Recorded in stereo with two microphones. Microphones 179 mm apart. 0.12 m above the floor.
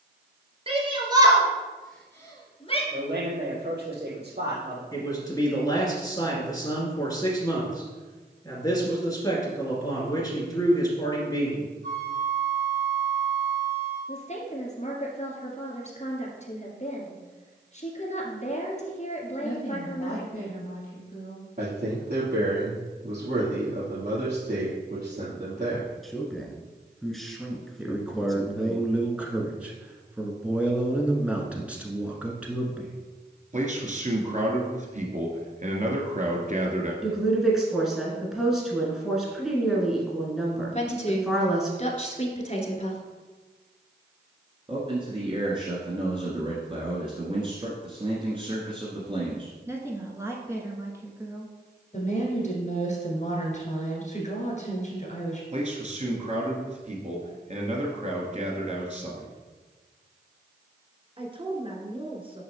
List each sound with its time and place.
0.7 s a shout: 35° right (ahead or behind), 2 m; by 2.8 s 35° left (ahead or behind), 1.7 m
2.9 s a man speaking: 70° right (ahead or behind), 3 m
4.9 s a man speaking: 20° left (ahead or behind), 2 m
11.8 s a flute: 65° right (ahead or behind), 3 m
14.1 s a woman speaking: 40° left (ahead or behind), 1.9 m
19.4 s a woman speaking: 35° left (ahead or behind), 2.5 m
21.6 s a man speaking: 55° right (ahead or behind), 3 m
26.0 s a man speaking: centre (ahead or behind), 1.3 m
27.8 s a man speaking: 5° right (ahead or behind), 1.1 m
33.5 s a man speaking: 45° right (ahead or behind), 1.5 m
37.0 s a woman speaking: centre (ahead or behind), 1.7 m
40.7 s a woman speaking: 40° left (ahead or behind), 1.3 m
44.7 s a man speaking: 30° right (ahead or behind), 1.3 m
49.7 s a woman speaking: 15° right (ahead or behind), 1.2 m
51.9 s a woman speaking: 45° left (ahead or behind), 1.9 m
55.5 s a man speaking: 40° right (ahead or behind), 1.7 m
61.2 s a woman speaking: 30° right (ahead or behind), 1.4 m